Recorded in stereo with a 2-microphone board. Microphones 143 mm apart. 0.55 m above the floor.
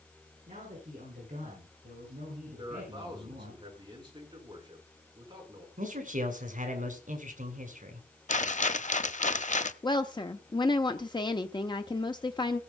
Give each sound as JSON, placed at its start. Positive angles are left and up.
{"t": 0.5, "sound": "a man speaking", "side_deg": -60, "distance_m": 7.0}
{"t": 2.6, "sound": "a man speaking", "side_deg": -30, "distance_m": 7.0}
{"t": 5.8, "sound": "a man speaking", "side_deg": -65, "distance_m": 3.0}
{"t": 8.3, "sound": "a rattle", "side_deg": 60, "distance_m": 0.7}
{"t": 9.8, "sound": "a woman speaking", "side_deg": 30, "distance_m": 0.7}